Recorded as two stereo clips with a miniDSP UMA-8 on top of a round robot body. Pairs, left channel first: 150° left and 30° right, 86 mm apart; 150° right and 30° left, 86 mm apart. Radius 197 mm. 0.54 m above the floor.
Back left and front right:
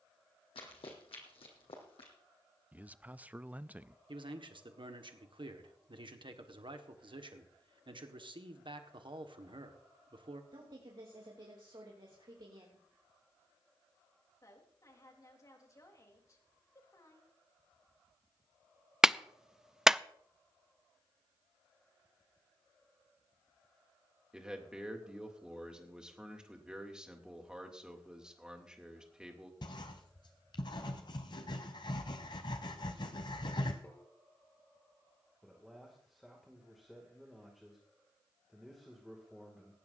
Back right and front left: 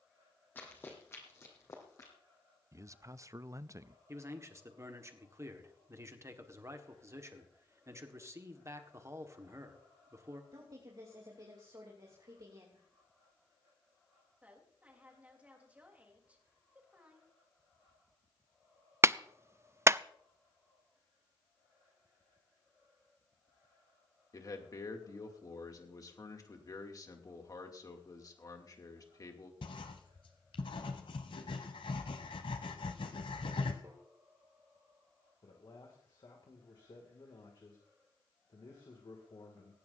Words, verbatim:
Is Pastor relenting? He was anxious that Bernard should be cleared, that he should take up his rightful position, and should receive back the hall from her, before... Don't think of this as a bit of sordidness creeping in. Folks, I have no doubt at your age. Goodbye. It had bare deal floors and was furnished with very simple hard sofas, armchairs, tables. But at last, saplings were set in the notches, the nooses were formed, and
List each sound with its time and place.
0.6 s running footsteps: 140° left, 2 m; by 2.1 s 160° left, 2.5 m
2.7 s a man speaking: 30° left, 0.6 m
4.1 s a man speaking: 25° right, 1.6 m
10.5 s a woman speaking: 10° right, 3 m
14.4 s a woman speaking: 100° left, 3.5 m
19.0 s a clap: 50° left, 0.5 m
24.3 s a man speaking: 110° right, 2.5 m
29.6 s writing: 175° right, 0.8 m
33.8 s tapping: 85° left, 4.5 m
35.4 s a man speaking: 120° right, 2.5 m